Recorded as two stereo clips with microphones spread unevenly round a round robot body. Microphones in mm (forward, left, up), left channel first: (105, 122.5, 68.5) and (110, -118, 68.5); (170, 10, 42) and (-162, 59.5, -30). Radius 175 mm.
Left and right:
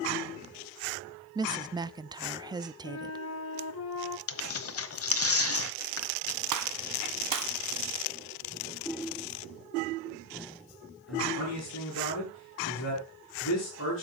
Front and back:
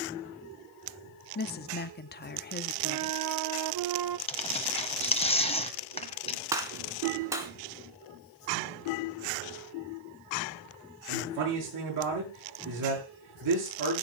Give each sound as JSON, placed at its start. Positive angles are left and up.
{"t": 1.4, "sound": "a woman speaking", "azimuth_deg": -50, "distance_m": 0.8}
{"t": 2.8, "sound": "a flute", "azimuth_deg": 135, "distance_m": 0.5}
{"t": 4.3, "sound": "tearing paper", "azimuth_deg": 65, "distance_m": 1.2}
{"t": 6.5, "sound": "a gunshot", "azimuth_deg": -105, "distance_m": 1.3}
{"t": 11.1, "sound": "a man speaking", "azimuth_deg": 140, "distance_m": 8.0}